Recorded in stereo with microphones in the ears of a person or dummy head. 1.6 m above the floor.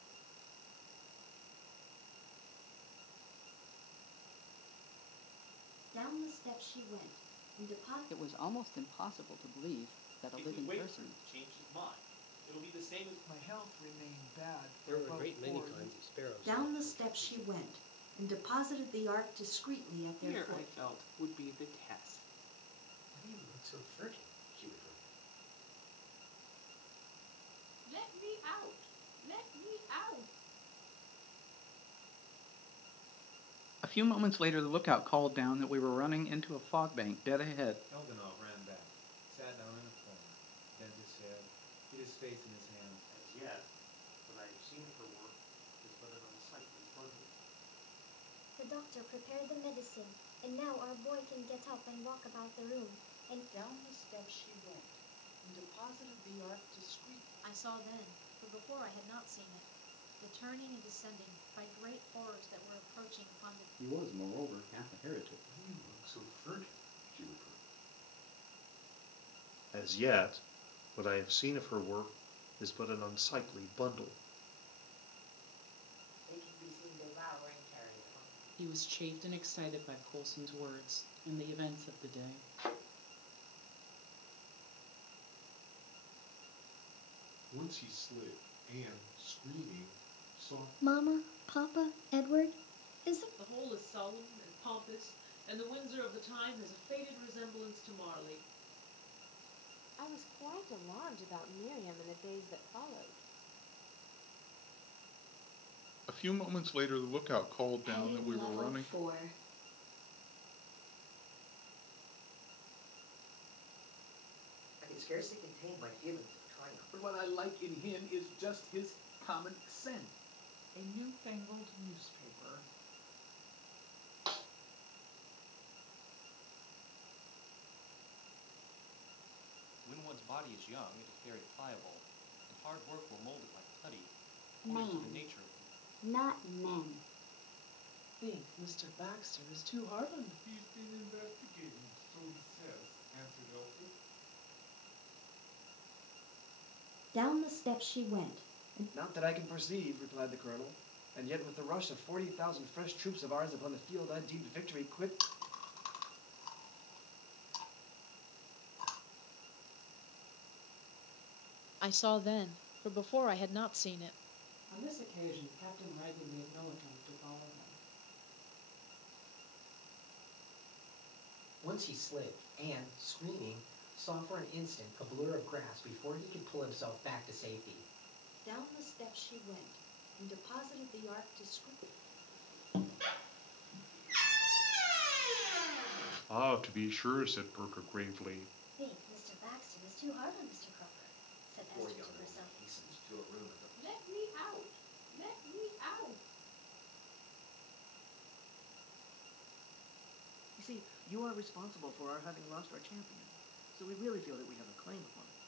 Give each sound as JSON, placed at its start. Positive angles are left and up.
{"t": 5.9, "sound": "a woman speaking", "side_deg": -80, "distance_m": 3.5}
{"t": 8.1, "sound": "a man speaking", "side_deg": 35, "distance_m": 0.8}
{"t": 10.3, "sound": "a man speaking", "side_deg": -45, "distance_m": 3.0}
{"t": 13.3, "sound": "a woman speaking", "side_deg": 30, "distance_m": 1.3}
{"t": 14.9, "sound": "a man speaking", "side_deg": 55, "distance_m": 1.1}
{"t": 16.4, "sound": "a woman speaking", "side_deg": -70, "distance_m": 1.7}
{"t": 20.2, "sound": "a woman speaking", "side_deg": 55, "distance_m": 1.0}
{"t": 23.1, "sound": "a man speaking", "side_deg": -50, "distance_m": 5.0}
{"t": 27.9, "sound": "a woman speaking", "side_deg": -70, "distance_m": 1.0}
{"t": 33.8, "sound": "a man speaking", "side_deg": 5, "distance_m": 0.5}
{"t": 37.9, "sound": "a man speaking", "side_deg": -45, "distance_m": 1.5}
{"t": 43.1, "sound": "a man speaking", "side_deg": -15, "distance_m": 2.5}
{"t": 48.6, "sound": "a woman speaking", "side_deg": 80, "distance_m": 1.0}
{"t": 53.5, "sound": "a woman speaking", "side_deg": 30, "distance_m": 2.5}
{"t": 57.4, "sound": "a woman speaking", "side_deg": -80, "distance_m": 1.3}
{"t": 63.8, "sound": "a man speaking", "side_deg": -50, "distance_m": 1.4}
{"t": 65.5, "sound": "a man speaking", "side_deg": -10, "distance_m": 2.5}
{"t": 69.7, "sound": "a man speaking", "side_deg": 20, "distance_m": 1.0}
{"t": 76.3, "sound": "a woman speaking", "side_deg": -55, "distance_m": 5.5}
{"t": 78.6, "sound": "a woman speaking", "side_deg": -55, "distance_m": 1.3}
{"t": 82.6, "sound": "a thud", "side_deg": -20, "distance_m": 1.6}
{"t": 87.5, "sound": "a man speaking", "side_deg": -75, "distance_m": 1.5}
{"t": 90.8, "sound": "a woman speaking", "side_deg": 50, "distance_m": 0.9}
{"t": 93.4, "sound": "a woman speaking", "side_deg": -45, "distance_m": 3.0}
{"t": 100.0, "sound": "a woman speaking", "side_deg": 30, "distance_m": 0.8}
{"t": 106.1, "sound": "a man speaking", "side_deg": 10, "distance_m": 0.9}
{"t": 107.8, "sound": "a woman speaking", "side_deg": -45, "distance_m": 3.5}
{"t": 114.8, "sound": "a man speaking", "side_deg": -70, "distance_m": 4.5}
{"t": 116.9, "sound": "a man speaking", "side_deg": 20, "distance_m": 0.9}
{"t": 120.8, "sound": "a woman speaking", "side_deg": -30, "distance_m": 1.0}
{"t": 124.3, "sound": "a snare drum", "side_deg": -25, "distance_m": 0.6}
{"t": 129.8, "sound": "a man speaking", "side_deg": 55, "distance_m": 1.5}
{"t": 134.6, "sound": "a woman speaking", "side_deg": 55, "distance_m": 0.9}
{"t": 138.2, "sound": "a woman speaking", "side_deg": 25, "distance_m": 1.6}
{"t": 140.4, "sound": "a man speaking", "side_deg": -65, "distance_m": 5.0}
{"t": 147.1, "sound": "a woman speaking", "side_deg": -30, "distance_m": 0.7}
{"t": 148.9, "sound": "a man speaking", "side_deg": -10, "distance_m": 2.0}
{"t": 155.2, "sound": "chewing", "side_deg": 35, "distance_m": 2.0}
{"t": 161.8, "sound": "a woman speaking", "side_deg": 40, "distance_m": 0.5}
{"t": 164.7, "sound": "a woman speaking", "side_deg": -65, "distance_m": 3.0}
{"t": 171.6, "sound": "a man speaking", "side_deg": -20, "distance_m": 3.5}
{"t": 178.4, "sound": "a woman speaking", "side_deg": 30, "distance_m": 2.0}
{"t": 181.8, "sound": "a squeak", "side_deg": -40, "distance_m": 0.9}
{"t": 186.3, "sound": "a man speaking", "side_deg": -5, "distance_m": 1.0}
{"t": 188.8, "sound": "a woman speaking", "side_deg": -55, "distance_m": 5.0}
{"t": 191.6, "sound": "a man speaking", "side_deg": -60, "distance_m": 3.5}
{"t": 193.8, "sound": "a woman speaking", "side_deg": -70, "distance_m": 3.0}
{"t": 200.6, "sound": "a man speaking", "side_deg": 0, "distance_m": 0.8}